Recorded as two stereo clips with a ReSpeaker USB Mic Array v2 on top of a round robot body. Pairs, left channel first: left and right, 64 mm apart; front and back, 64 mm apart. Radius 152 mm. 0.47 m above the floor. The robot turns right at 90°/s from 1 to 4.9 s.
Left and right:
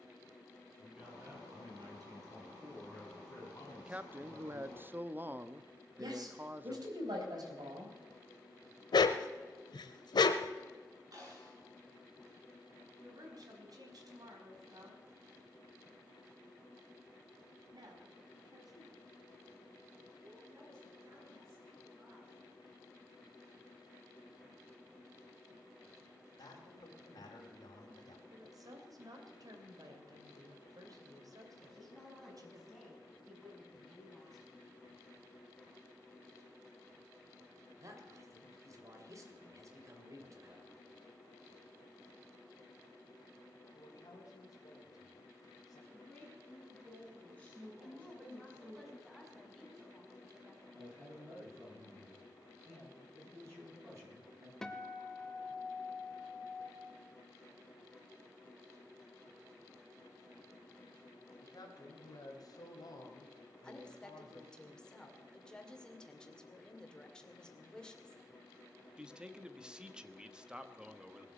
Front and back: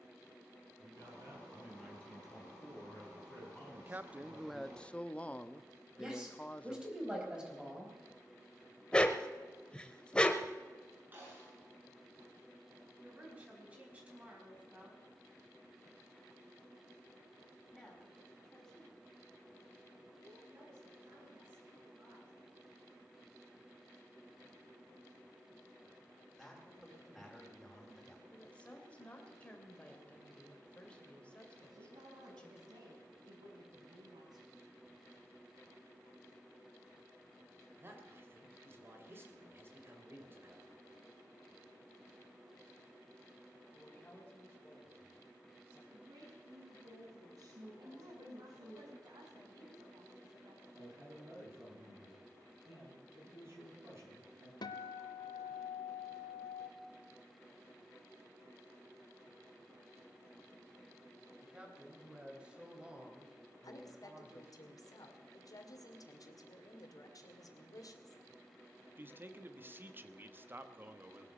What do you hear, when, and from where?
0.8 s a man speaking: 160° right, 6 m; by 4.8 s straight behind, 6 m
3.8 s a man speaking: 155° right, 0.8 m; by 6.9 s 55° right, 0.8 m
6.0 s a man speaking: 105° right, 4 m
8.9 s a dog barking: 75° left, 0.6 m
11.1 s a snare drum: 120° right, 7 m
13.0 s a woman speaking: 110° right, 4.5 m
17.7 s a woman speaking: 80° right, 3.5 m
20.2 s a woman speaking: 135° right, 7.5 m
26.4 s a man speaking: 90° left, 4.5 m
28.3 s a woman speaking: 70° right, 2.5 m
31.6 s a woman speaking: 175° left, 5 m
37.8 s a man speaking: 125° right, 2.5 m
43.7 s a man speaking: 75° left, 3 m
45.9 s a woman speaking: 170° left, 5 m
47.8 s a woman speaking: straight behind, 4 m
50.7 s a man speaking: 140° right, 9 m
54.6 s a guitar: 5° left, 0.6 m
61.4 s a man speaking: 105° left, 3 m
63.6 s a woman speaking: 10° left, 2 m
69.0 s a man speaking: 160° right, 1.2 m